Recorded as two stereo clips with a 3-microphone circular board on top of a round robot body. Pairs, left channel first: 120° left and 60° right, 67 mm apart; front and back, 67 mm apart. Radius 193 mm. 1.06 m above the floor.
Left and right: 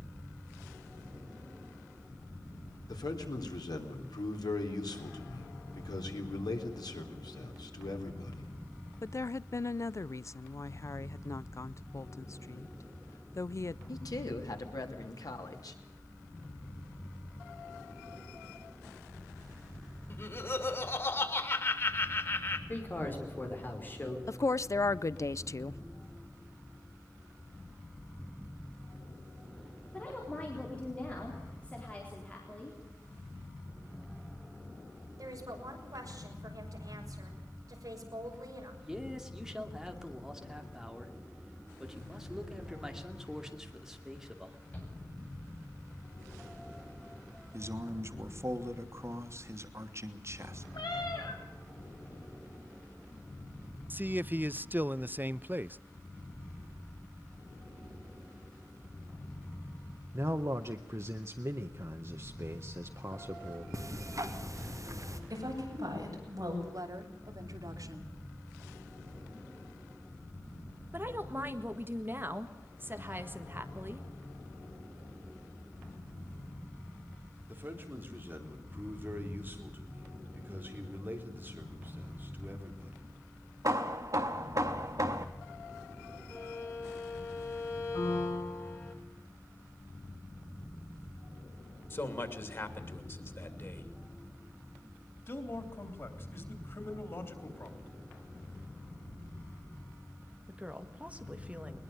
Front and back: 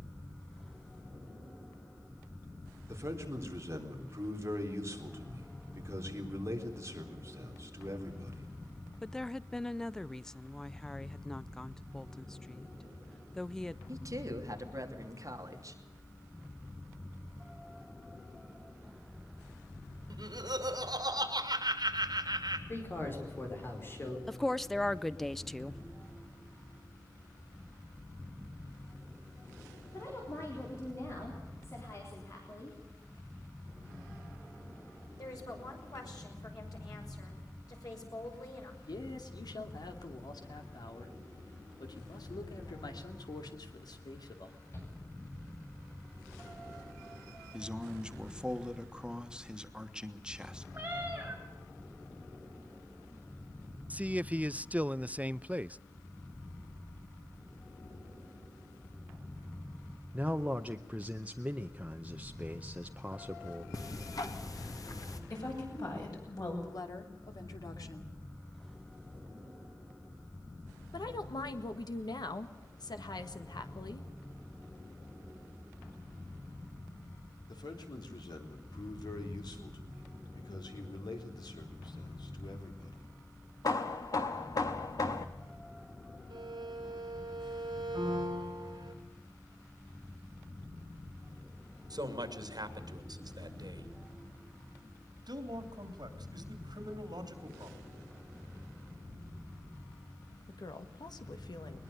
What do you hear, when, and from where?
2.9 s a man speaking: 130° left, 3.5 m
9.0 s a woman speaking: 85° left, 0.6 m
13.9 s a woman speaking: 140° left, 3 m
20.1 s laughter: 170° left, 3 m
22.7 s a man speaking: 60° left, 5 m
24.3 s a woman speaking: 90° left, 0.7 m
29.9 s a woman speaking: 50° left, 4 m
35.2 s a woman speaking: 30° right, 6 m
38.8 s a man speaking: 25° left, 2.5 m
44.7 s a shout: 55° left, 8.5 m
47.5 s a man speaking: 100° right, 1.5 m
50.7 s a cat meowing: 115° left, 3 m
53.9 s a man speaking: 115° right, 0.5 m
60.1 s a man speaking: 105° right, 0.7 m
63.7 s ticking: 25° right, 2.5 m
65.3 s a woman speaking: 25° right, 8 m
66.6 s a woman speaking: 30° right, 2.5 m
70.9 s a woman speaking: straight ahead, 1.8 m
77.5 s a man speaking: straight ahead, 4 m
83.6 s hammering: 30° right, 0.6 m
86.3 s a violin: 175° right, 1.7 m
87.9 s a piano: 130° left, 7.5 m
91.9 s a man speaking: 170° left, 3 m
95.3 s a man speaking: 170° left, 3.5 m
100.5 s a woman speaking: 10° left, 1.8 m